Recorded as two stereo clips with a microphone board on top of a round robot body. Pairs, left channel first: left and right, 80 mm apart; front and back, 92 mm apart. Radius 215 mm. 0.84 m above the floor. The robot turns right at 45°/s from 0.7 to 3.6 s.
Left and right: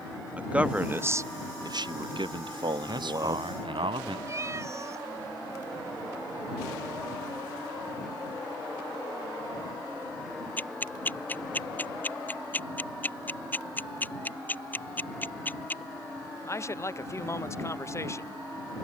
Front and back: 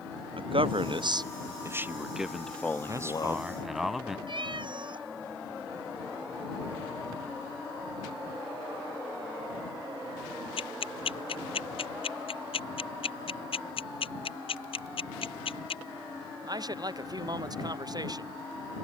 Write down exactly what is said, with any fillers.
A governess, if she were given to falling in love. This far, and all of it. I should like a few moments' conversation.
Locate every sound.
0.4 s a man speaking: 165° right; by 3.9 s 35° right
2.9 s a man speaking: 125° right; by 4.2 s 95° right
4.3 s a cat meowing: 145° right
10.6 s ticking: 20° left
16.4 s a man speaking: 140° left